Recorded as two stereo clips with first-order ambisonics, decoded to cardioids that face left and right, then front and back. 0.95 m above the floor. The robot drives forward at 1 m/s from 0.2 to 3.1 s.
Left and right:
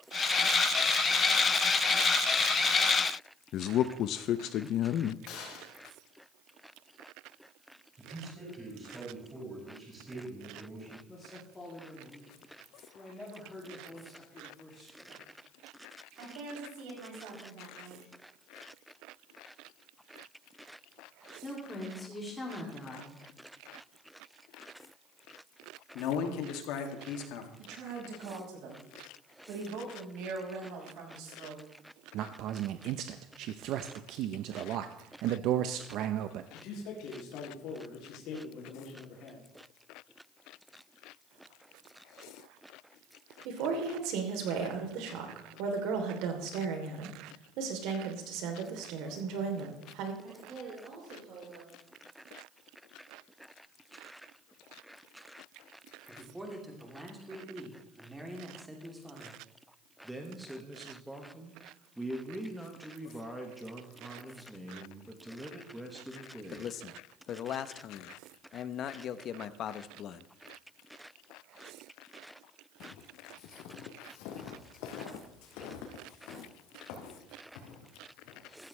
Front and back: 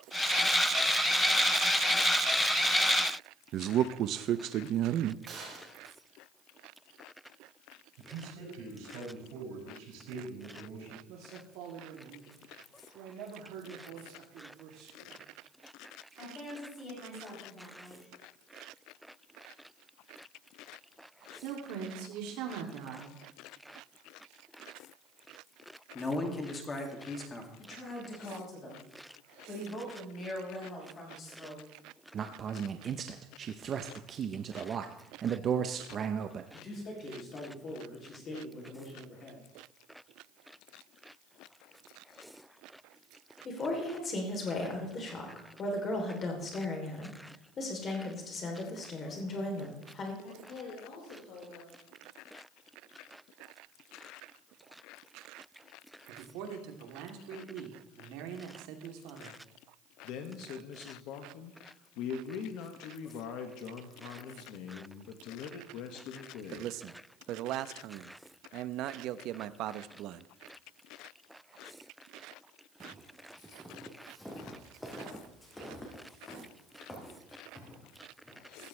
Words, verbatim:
His look was fixed again. The perspective was falling forward, but she stayed in that motion. Must have fallen in. For I never heard your voice after the first stroke. I failed to see it myself in that way. No, Prince, you shall not die. No one can describe the peace conference. He tried to call to them, but he broke the mere willow from his throat. Not pausing an instant, she thrust the key into the lock, and the door sprang open. The two spectators started forward, but she stayed with the motion of her head. Before he had seen his way out of the shop, where the girl had done staring at him, Missus Jenkins descended the stairs and joined them, having... Before they took the last great leap, Marionette said to his father, "Then," said Missus Boffin, "we agree not to revive John Harmon's name, but to let it rest in the grave." But listen, for the last time, I am not guilty of my father's blood.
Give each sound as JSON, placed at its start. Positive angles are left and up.
{"t": 3.5, "sound": "a man speaking", "azimuth_deg": 135, "distance_m": 0.5}
{"t": 5.3, "sound": "a gunshot", "azimuth_deg": 120, "distance_m": 4.0}
{"t": 8.0, "sound": "a man speaking", "azimuth_deg": -160, "distance_m": 7.5}
{"t": 11.1, "sound": "a man speaking", "azimuth_deg": 170, "distance_m": 2.5}
{"t": 16.2, "sound": "a woman speaking", "azimuth_deg": -65, "distance_m": 6.5}
{"t": 21.4, "sound": "a woman speaking", "azimuth_deg": 170, "distance_m": 2.5}
{"t": 25.9, "sound": "a man speaking", "azimuth_deg": 70, "distance_m": 2.0}
{"t": 27.6, "sound": "a woman speaking", "azimuth_deg": -60, "distance_m": 5.0}
{"t": 32.1, "sound": "a man speaking", "azimuth_deg": -120, "distance_m": 0.6}
{"t": 36.5, "sound": "a man speaking", "azimuth_deg": 55, "distance_m": 2.5}
{"t": 43.5, "sound": "a woman speaking", "azimuth_deg": -65, "distance_m": 3.0}
{"t": 50.2, "sound": "a woman speaking", "azimuth_deg": -30, "distance_m": 4.5}
{"t": 56.1, "sound": "a man speaking", "azimuth_deg": -170, "distance_m": 2.5}
{"t": 60.0, "sound": "a man speaking", "azimuth_deg": 0, "distance_m": 1.4}
{"t": 66.5, "sound": "a man speaking", "azimuth_deg": 140, "distance_m": 0.7}
{"t": 72.8, "sound": "footsteps", "azimuth_deg": 105, "distance_m": 1.5}